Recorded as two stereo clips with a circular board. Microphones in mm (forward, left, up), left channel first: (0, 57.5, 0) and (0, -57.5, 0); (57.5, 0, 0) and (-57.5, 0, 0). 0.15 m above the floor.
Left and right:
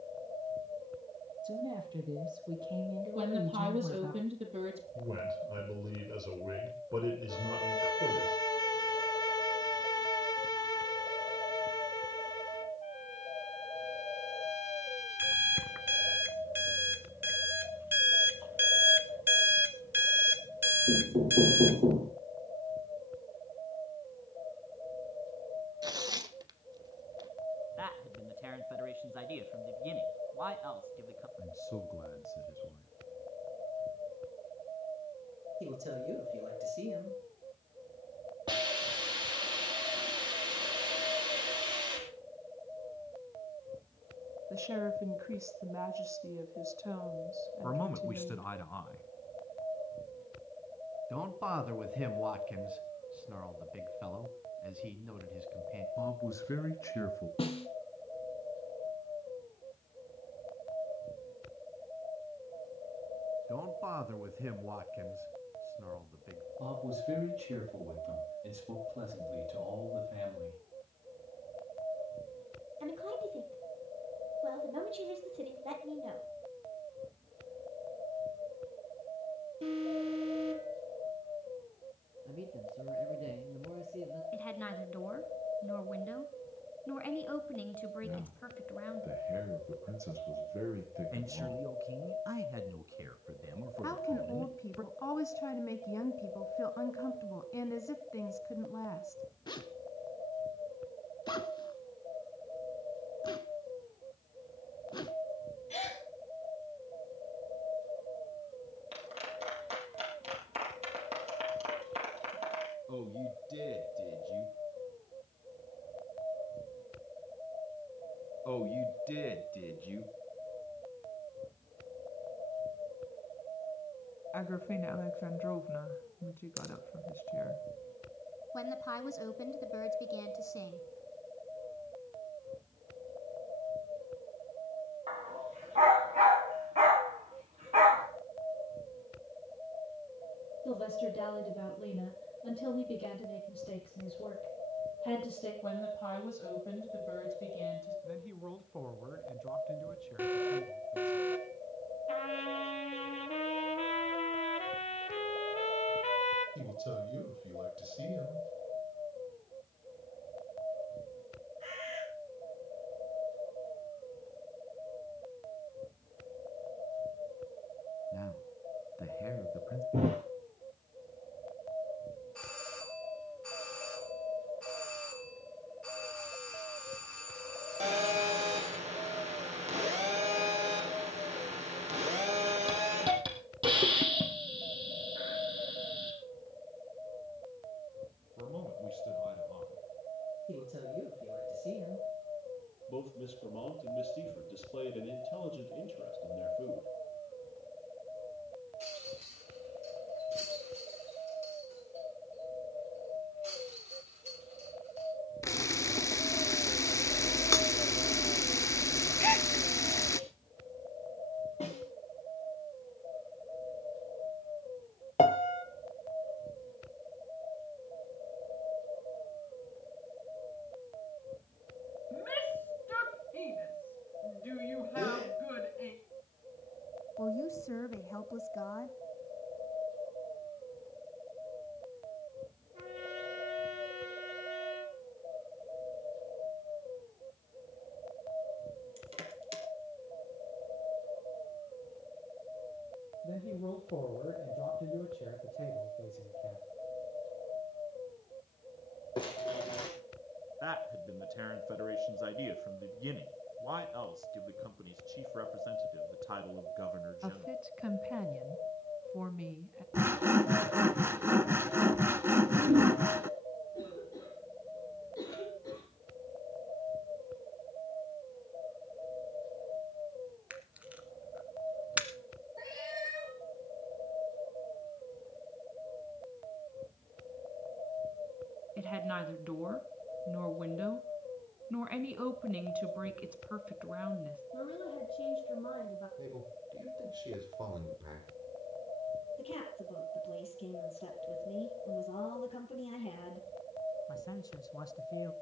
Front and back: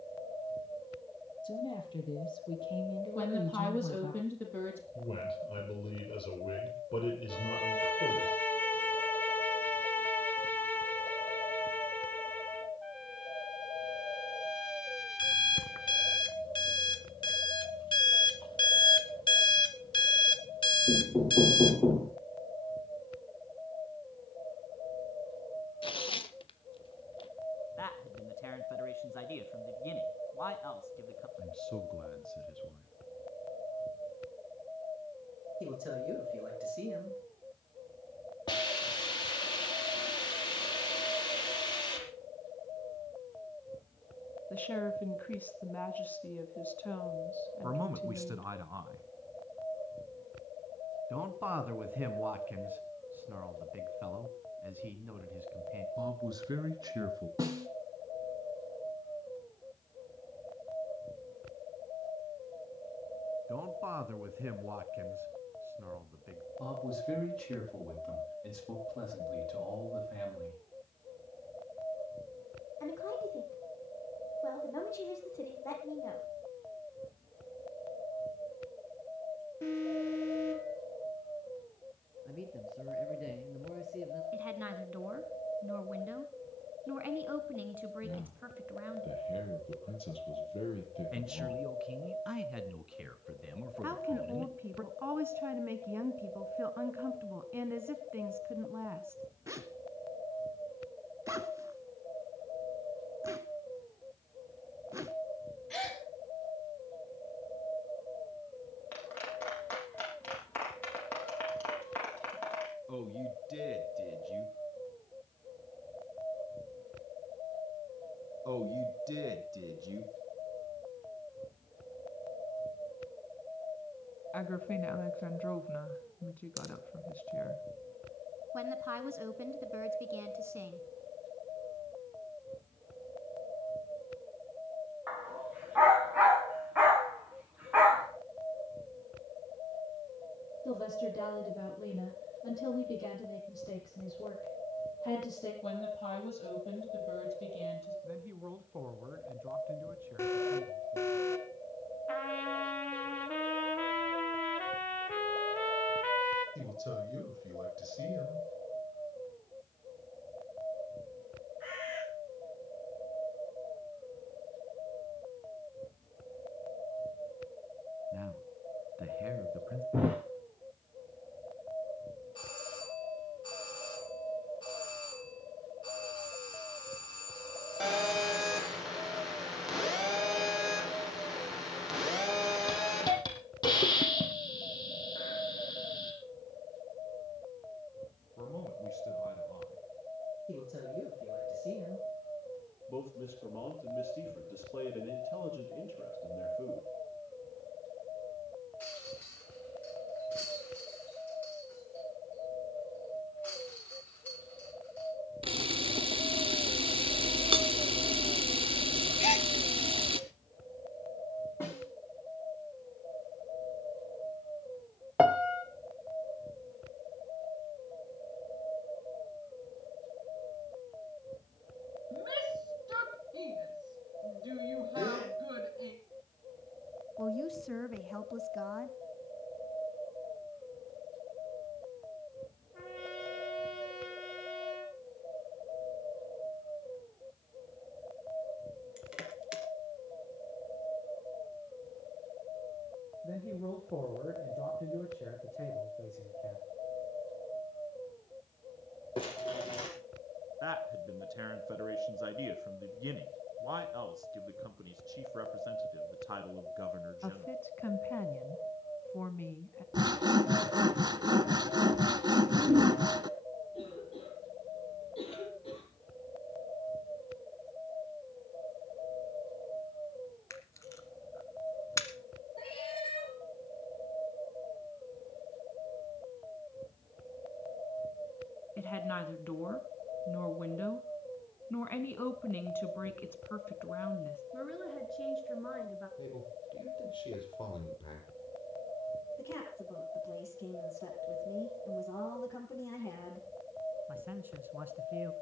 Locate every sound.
1.4 s a woman speaking: 45° right, 3.5 m
3.1 s a woman speaking: 75° right, 6 m
5.0 s a man speaking: 35° right, 4.5 m
7.3 s a violin: 65° left, 0.9 m
12.8 s a trumpet: 95° left, 1.3 m
15.2 s an alarm clock: 25° right, 0.8 m
20.9 s knocking: 100° right, 7.5 m
25.8 s tearing paper: 35° right, 0.8 m
27.8 s a man speaking: 35° right, 1.3 m
31.4 s a man speaking: 75° left, 1.1 m
35.6 s a man speaking: 100° right, 7.5 m
38.5 s a hiss: 45° right, 4.5 m
44.5 s a woman speaking: 60° right, 1.5 m
47.6 s a man speaking: 145° left, 1.2 m
51.1 s a man speaking: 145° right, 1.7 m
56.0 s a man speaking: 140° left, 1.6 m
57.4 s a snare drum: 120° left, 1.6 m
63.5 s a man speaking: 130° right, 1.3 m
66.6 s a man speaking: 80° right, 7 m
72.8 s a woman speaking: 65° right, 4.5 m
79.6 s an alarm: 65° right, 5 m
82.2 s a man speaking: 95° right, 2.5 m
84.3 s a woman speaking: 140° left, 1.7 m
88.0 s a man speaking: 25° right, 3.5 m
91.1 s a man speaking: 100° right, 1.1 m
93.8 s a woman speaking: 125° left, 1.4 m
99.5 s a zipper: 125° left, 0.9 m
105.7 s a gasp: 85° left, 3.5 m
108.9 s a clap: 75° right, 6 m
112.9 s a man speaking: 95° right, 1.9 m
118.5 s a man speaking: 155° left, 1.5 m
124.3 s a woman speaking: 50° left, 1.2 m
126.6 s a pop: 145° right, 1.3 m
128.5 s a woman speaking: 130° left, 1.4 m
135.1 s a dog barking: 105° right, 3.5 m
140.7 s a woman speaking: 55° left, 4.5 m
145.6 s a woman speaking: 25° left, 5.5 m
148.0 s a man speaking: 165° right, 1.2 m
150.2 s an alarm: 35° right, 1.0 m
152.1 s a trumpet: 75° left, 2.0 m
156.6 s a man speaking: 120° right, 6.5 m
161.6 s a bird: 105° right, 10 m
168.1 s a man speaking: 125° left, 1.6 m
169.9 s a thud: 105° right, 2 m
172.3 s a doorbell: 10° left, 3 m
177.8 s a phone buzzing: 95° right, 5 m
182.7 s a hiss: 50° right, 3.5 m
188.4 s a man speaking: 60° right, 4.5 m
190.5 s a man speaking: 100° right, 6 m
192.9 s a man speaking: 70° left, 5.5 m
198.8 s a rattle: 75° right, 5.5 m
205.4 s a camera shutter: 150° left, 0.7 m
209.2 s a gasp: 15° left, 0.5 m
211.6 s a snare drum: 70° left, 6 m
215.2 s a piano: 100° left, 1.1 m
222.1 s a shout: 155° left, 2.0 m
224.9 s a gasp: 110° right, 7 m
227.2 s a woman speaking: 85° left, 1.1 m
232.7 s a trumpet: 90° right, 7.5 m
239.0 s crushing: 100° right, 3 m
243.2 s a man speaking: 65° left, 3.5 m
249.2 s crumpling: 40° left, 5 m
250.6 s a man speaking: 135° right, 1.5 m
257.2 s a woman speaking: 25° right, 1.1 m
259.9 s sawing: 150° right, 0.6 m
262.3 s a whoosh: 115° right, 4.5 m
263.7 s a cough: 30° left, 5.5 m
270.5 s a camera shutter: 25° right, 1.4 m
272.6 s a cat meowing: 35° right, 2.5 m
278.8 s a woman speaking: 35° right, 1.6 m
284.5 s a woman speaking: 85° left, 2 m
286.2 s a man speaking: 40° right, 4.5 m
289.4 s a woman speaking: 65° left, 5 m
294.1 s a man speaking: 120° left, 1.5 m